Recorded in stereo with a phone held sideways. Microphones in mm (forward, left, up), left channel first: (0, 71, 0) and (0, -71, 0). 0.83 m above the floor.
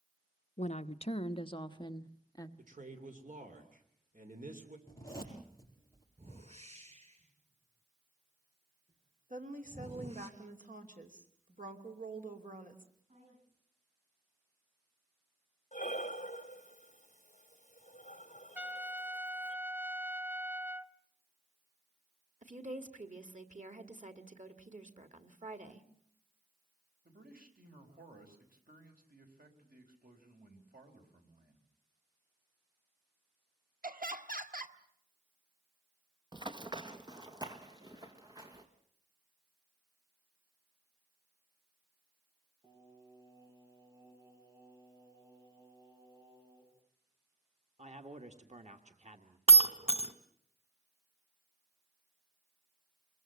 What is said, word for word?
When I returned, as often as the trade was large, and in this way. Suddenly settling back on its haunches, the bronco rolled over on its A few days previously, Pierre had decided to go to Petersburg on the Friday. The British steamer Horace experienced the effect of the explosion when farther from land. I have orders to burn out your cabin.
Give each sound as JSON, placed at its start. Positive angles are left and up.
{"t": 0.6, "sound": "a woman speaking", "side_deg": 50, "distance_m": 0.8}
{"t": 2.6, "sound": "a man speaking", "side_deg": -65, "distance_m": 2.5}
{"t": 4.9, "sound": "a zipper", "side_deg": 20, "distance_m": 6.0}
{"t": 6.2, "sound": "a whoosh", "side_deg": -50, "distance_m": 4.0}
{"t": 9.3, "sound": "a woman speaking", "side_deg": -65, "distance_m": 3.0}
{"t": 12.9, "sound": "a woman speaking", "side_deg": -55, "distance_m": 7.5}
{"t": 15.7, "sound": "breathing", "side_deg": 55, "distance_m": 2.0}
{"t": 18.6, "sound": "a trumpet", "side_deg": -10, "distance_m": 0.6}
{"t": 22.4, "sound": "a woman speaking", "side_deg": -55, "distance_m": 1.9}
{"t": 27.1, "sound": "a man speaking", "side_deg": -80, "distance_m": 5.0}
{"t": 33.8, "sound": "laughter", "side_deg": -70, "distance_m": 2.0}
{"t": 36.3, "sound": "running footsteps", "side_deg": -30, "distance_m": 1.1}
{"t": 42.6, "sound": "singing", "side_deg": -25, "distance_m": 8.0}
{"t": 47.8, "sound": "a man speaking", "side_deg": -50, "distance_m": 1.6}
{"t": 49.5, "sound": "breaking glass", "side_deg": -40, "distance_m": 1.7}